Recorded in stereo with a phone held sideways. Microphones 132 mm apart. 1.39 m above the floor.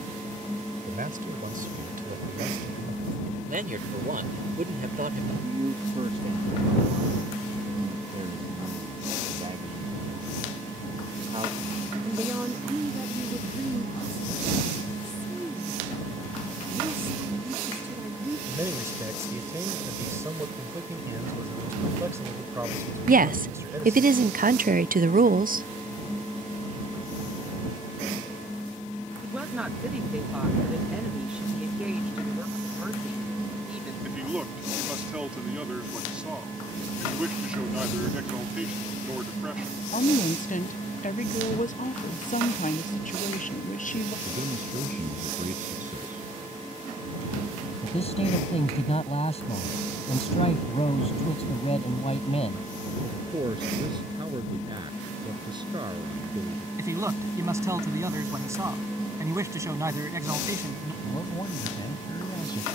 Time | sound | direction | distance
0.9 | a man speaking | 80° right | ?
3.5 | a man speaking | 75° right (ahead or behind) | ?
5.4 | a man speaking | 45° right (ahead or behind) | ?
12.1 | a woman speaking | 15° right (ahead or behind) | ?
18.5 | a man speaking | 20° right (ahead or behind) | ?
23.1 | a woman speaking | 85° right | ?
29.2 | a woman speaking | 5° right (ahead or behind) | ?
34.0 | a man speaking | 10° right (ahead or behind) | ?
39.9 | a woman speaking | 65° left (ahead or behind) | ?
44.2 | a man speaking | 65° right (ahead or behind) | ?
47.8 | a man speaking | 45° left (ahead or behind) | ?
53.0 | a man speaking | 35° right (ahead or behind) | ?
56.8 | a man speaking | 20° right (ahead or behind) | ?
61.0 | a man speaking | 30° left (ahead or behind) | ?